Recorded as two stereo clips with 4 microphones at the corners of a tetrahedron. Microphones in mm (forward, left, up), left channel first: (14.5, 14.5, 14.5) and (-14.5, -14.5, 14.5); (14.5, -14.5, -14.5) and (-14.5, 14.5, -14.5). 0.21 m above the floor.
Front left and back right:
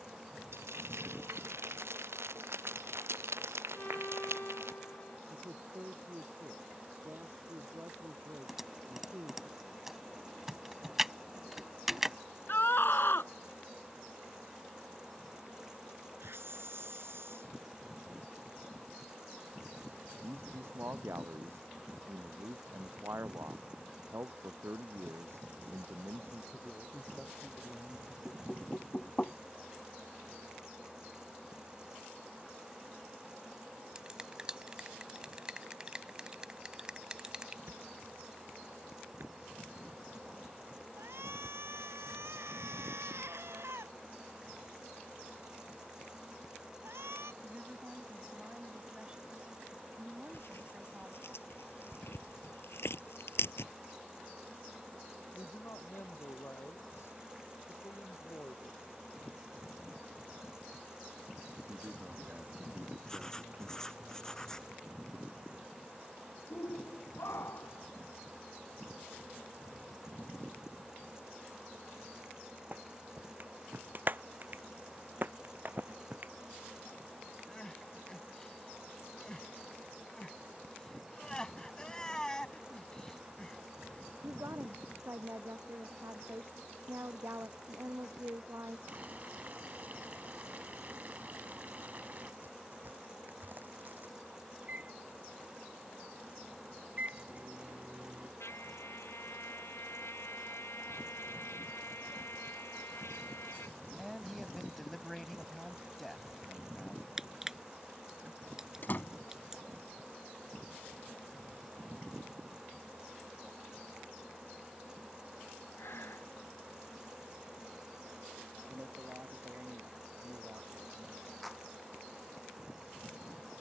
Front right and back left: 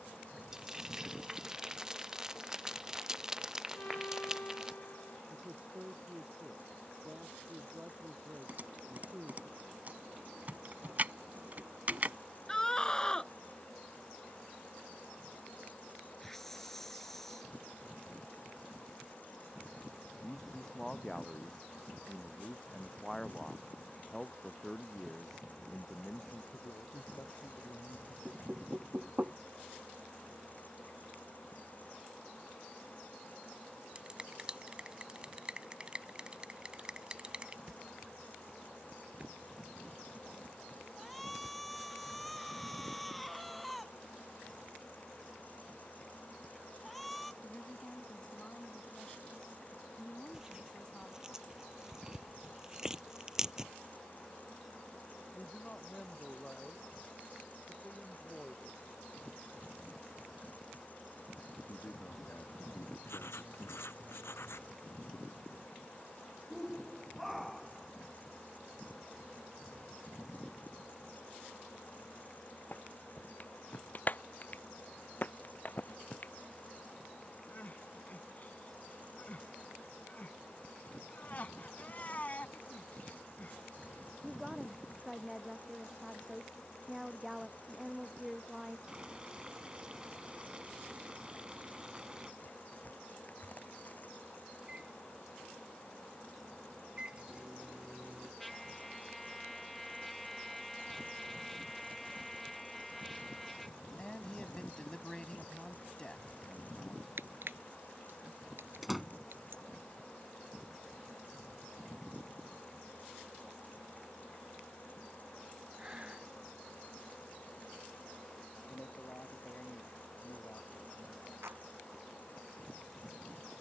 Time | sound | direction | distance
0.5 | frying | 150° right | ?
3.7 | a violin | straight ahead | ?
5.3 | a man speaking | 170° right | ?
8.5 | typing on a keyboard | 145° left | ?
12.5 | a scream | 25° left | ?
16.2 | a hiss | 125° right | ?
20.2 | a man speaking | 125° right | ?
26.5 | a man speaking | 30° right | ?
28.2 | knocking | 105° left | ?
34.0 | a finger snap | 175° left | ?
37.7 | a thud | 160° right | ?
41.0 | a shout | 130° right | ?
47.4 | a woman speaking | 90° right | ?
50.3 | tearing paper | 60° left | ?
55.4 | a man speaking | 30° left | ?
61.7 | a man speaking | 80° right | ?
63.0 | writing | 30° right | ?
66.5 | a shout | 45° left | ?
72.7 | a clap | 90° right | ?
77.5 | crying | 20° right | ?
84.2 | a woman speaking | 140° right | ?
88.9 | boiling | 165° right | ?
92.4 | a crack | 90° right | ?
94.6 | a microwave | 170° right | ?
98.4 | a trumpet | 40° left | ?
104.0 | a man speaking | 35° right | ?
107.2 | crushing | 150° left | ?
108.8 | a door slam | 50° left | ?
115.8 | breathing | 65° left | ?
118.7 | a man speaking | 90° right | ?
121.4 | a clap | 135° left | ?